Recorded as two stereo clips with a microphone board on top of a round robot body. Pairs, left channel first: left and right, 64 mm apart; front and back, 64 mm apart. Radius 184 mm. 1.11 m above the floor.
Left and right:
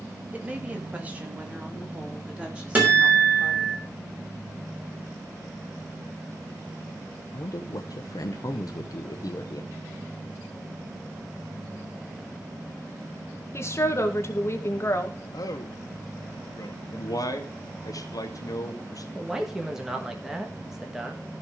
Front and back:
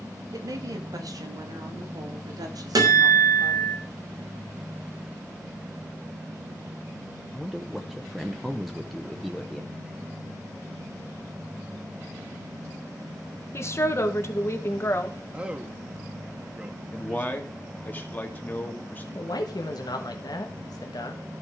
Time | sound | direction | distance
0.3 | a woman speaking | 155° right | 2 m
2.8 | a guitar | 155° right | 4 m
7.3 | a man speaking | 90° left | 1.1 m
13.5 | a woman speaking | 45° left | 2 m
15.3 | a man speaking | 105° left | 1.4 m
16.9 | a man speaking | 60° left | 2 m
19.1 | a man speaking | 5° right | 1.5 m